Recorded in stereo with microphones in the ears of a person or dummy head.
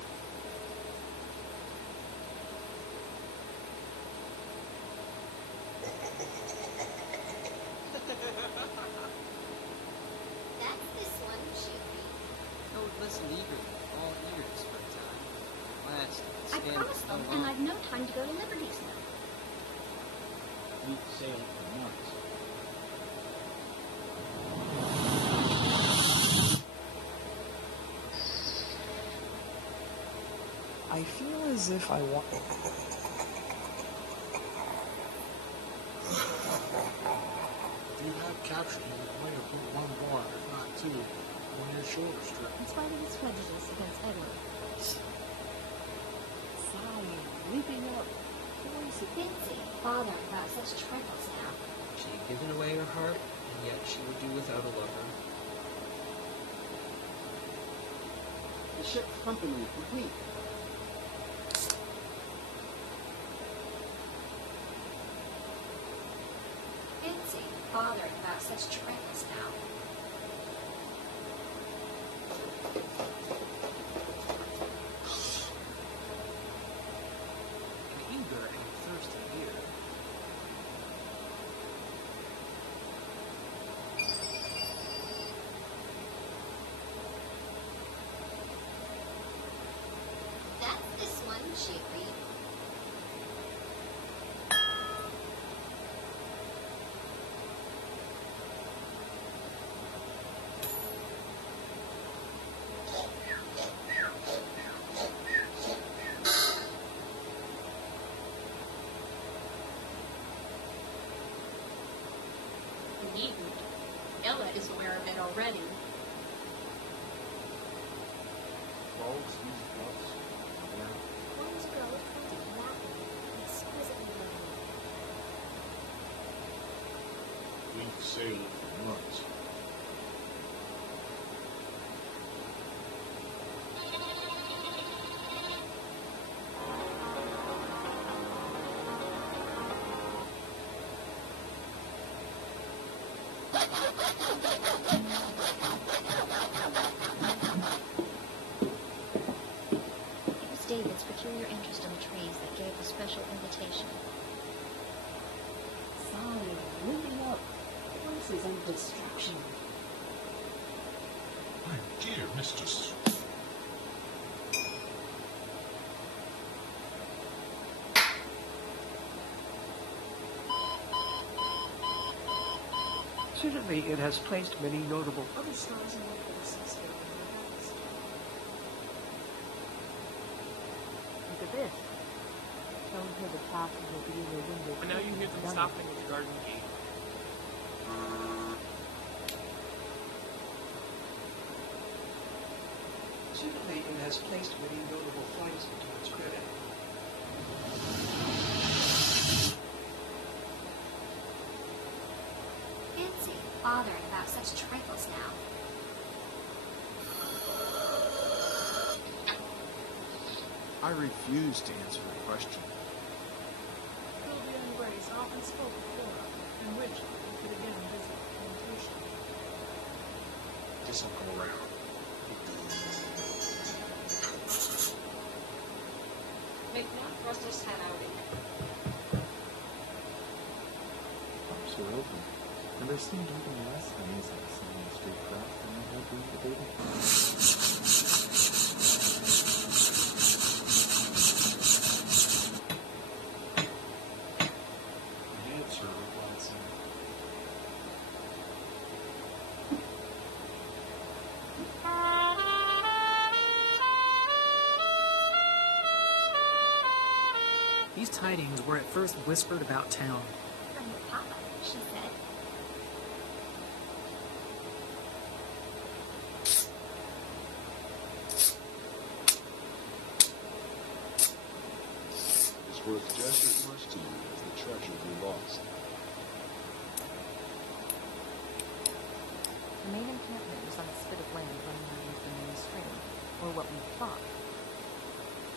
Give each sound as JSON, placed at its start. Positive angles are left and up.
{"t": 5.8, "sound": "laughter", "side_deg": -45, "distance_m": 4.0}
{"t": 7.8, "sound": "laughter", "side_deg": 20, "distance_m": 1.8}
{"t": 10.6, "sound": "a woman speaking", "side_deg": -45, "distance_m": 3.0}
{"t": 12.7, "sound": "a man speaking", "side_deg": 80, "distance_m": 0.7}
{"t": 16.5, "sound": "a woman speaking", "side_deg": -5, "distance_m": 2.0}
{"t": 20.8, "sound": "a man speaking", "side_deg": -35, "distance_m": 2.0}
{"t": 24.2, "sound": "an explosion", "side_deg": -30, "distance_m": 0.6}
{"t": 28.1, "sound": "a bird", "side_deg": 70, "distance_m": 1.3}
{"t": 30.9, "sound": "a woman speaking", "side_deg": 40, "distance_m": 0.8}
{"t": 32.3, "sound": "laughter", "side_deg": -65, "distance_m": 1.1}
{"t": 37.9, "sound": "a man speaking", "side_deg": -85, "distance_m": 1.6}
{"t": 42.6, "sound": "a woman speaking", "side_deg": -85, "distance_m": 0.6}
{"t": 44.8, "sound": "cutlery clinking", "side_deg": -70, "distance_m": 6.0}
{"t": 46.6, "sound": "a woman speaking", "side_deg": -40, "distance_m": 0.8}
{"t": 49.2, "sound": "a woman speaking", "side_deg": -25, "distance_m": 3.5}
{"t": 52.0, "sound": "a man speaking", "side_deg": 60, "distance_m": 1.4}
{"t": 58.8, "sound": "a man speaking", "side_deg": -30, "distance_m": 1.7}
{"t": 61.5, "sound": "a pop", "side_deg": -70, "distance_m": 0.9}
{"t": 67.0, "sound": "a woman speaking", "side_deg": -75, "distance_m": 5.5}
{"t": 72.3, "sound": "running footsteps", "side_deg": -40, "distance_m": 5.5}
{"t": 75.0, "sound": "cutlery clinking", "side_deg": -60, "distance_m": 5.0}
{"t": 77.9, "sound": "a man speaking", "side_deg": -85, "distance_m": 0.9}
{"t": 84.0, "sound": "a chime", "side_deg": 35, "distance_m": 1.5}
{"t": 90.6, "sound": "a woman speaking", "side_deg": -70, "distance_m": 4.5}
{"t": 94.5, "sound": "a chime", "side_deg": 10, "distance_m": 0.9}
{"t": 100.6, "sound": "a dropped coin", "side_deg": -30, "distance_m": 3.0}
{"t": 102.9, "sound": "snoring", "side_deg": -50, "distance_m": 4.5}
{"t": 106.2, "sound": "a buzzer", "side_deg": -20, "distance_m": 4.0}
{"t": 113.0, "sound": "a woman speaking", "side_deg": -55, "distance_m": 4.0}
{"t": 119.0, "sound": "a man speaking", "side_deg": -10, "distance_m": 1.8}
{"t": 121.4, "sound": "a woman speaking", "side_deg": -65, "distance_m": 2.0}
{"t": 127.7, "sound": "a man speaking", "side_deg": -50, "distance_m": 4.5}
{"t": 133.8, "sound": "a violin", "side_deg": -25, "distance_m": 2.5}
{"t": 136.6, "sound": "a piano", "side_deg": -10, "distance_m": 1.2}
{"t": 143.5, "sound": "scissors", "side_deg": -55, "distance_m": 0.6}
{"t": 148.0, "sound": "footsteps", "side_deg": -20, "distance_m": 2.0}
{"t": 150.4, "sound": "a woman speaking", "side_deg": 0, "distance_m": 0.9}
{"t": 156.0, "sound": "a woman speaking", "side_deg": -40, "distance_m": 3.0}
{"t": 161.6, "sound": "a man speaking", "side_deg": -65, "distance_m": 7.0}
{"t": 163.1, "sound": "a snare drum", "side_deg": -40, "distance_m": 0.6}
{"t": 164.5, "sound": "a bell", "side_deg": 55, "distance_m": 0.7}
{"t": 167.9, "sound": "a clap", "side_deg": 10, "distance_m": 1.5}
{"t": 170.5, "sound": "an alarm clock", "side_deg": 30, "distance_m": 1.2}
{"t": 173.3, "sound": "a man speaking", "side_deg": -10, "distance_m": 0.7}
{"t": 175.3, "sound": "a woman speaking", "side_deg": -50, "distance_m": 2.5}
{"t": 181.3, "sound": "a woman speaking", "side_deg": 5, "distance_m": 0.6}
{"t": 184.8, "sound": "a woman speaking", "side_deg": -70, "distance_m": 0.6}
{"t": 187.8, "sound": "typing on a keyboard", "side_deg": -65, "distance_m": 6.5}
{"t": 189.3, "sound": "a finger snap", "side_deg": 10, "distance_m": 2.0}
{"t": 193.3, "sound": "a man speaking", "side_deg": -50, "distance_m": 5.5}
{"t": 197.2, "sound": "an explosion", "side_deg": -70, "distance_m": 5.5}
{"t": 203.0, "sound": "a woman speaking", "side_deg": -75, "distance_m": 3.5}
{"t": 207.0, "sound": "a hiss", "side_deg": -85, "distance_m": 3.5}
{"t": 209.1, "sound": "keys jangling", "side_deg": -30, "distance_m": 3.5}
{"t": 210.8, "sound": "a man speaking", "side_deg": 65, "distance_m": 0.5}
{"t": 214.3, "sound": "a woman speaking", "side_deg": -70, "distance_m": 2.5}
{"t": 220.8, "sound": "a man speaking", "side_deg": -60, "distance_m": 2.5}
{"t": 222.5, "sound": "a guitar", "side_deg": -45, "distance_m": 4.0}
{"t": 224.5, "sound": "writing", "side_deg": -65, "distance_m": 3.0}
{"t": 226.7, "sound": "a woman speaking", "side_deg": -50, "distance_m": 6.0}
{"t": 228.3, "sound": "knocking", "side_deg": -60, "distance_m": 3.0}
{"t": 231.5, "sound": "a man speaking", "side_deg": -35, "distance_m": 1.3}
{"t": 236.8, "sound": "a whoosh", "side_deg": -80, "distance_m": 0.5}
{"t": 242.7, "sound": "hammering", "side_deg": -20, "distance_m": 5.0}
{"t": 245.3, "sound": "a man speaking", "side_deg": -50, "distance_m": 4.5}
{"t": 249.7, "sound": "a whoosh", "side_deg": -65, "distance_m": 2.5}
{"t": 251.8, "sound": "a trumpet", "side_deg": -30, "distance_m": 0.8}
{"t": 258.0, "sound": "a man speaking", "side_deg": 65, "distance_m": 0.5}
{"t": 260.8, "sound": "a woman speaking", "side_deg": -5, "distance_m": 1.6}
{"t": 266.4, "sound": "tearing paper", "side_deg": 55, "distance_m": 0.7}
{"t": 272.7, "sound": "a man speaking", "side_deg": 10, "distance_m": 0.9}
{"t": 277.0, "sound": "scissors", "side_deg": 50, "distance_m": 0.8}
{"t": 279.8, "sound": "a woman speaking", "side_deg": 10, "distance_m": 0.7}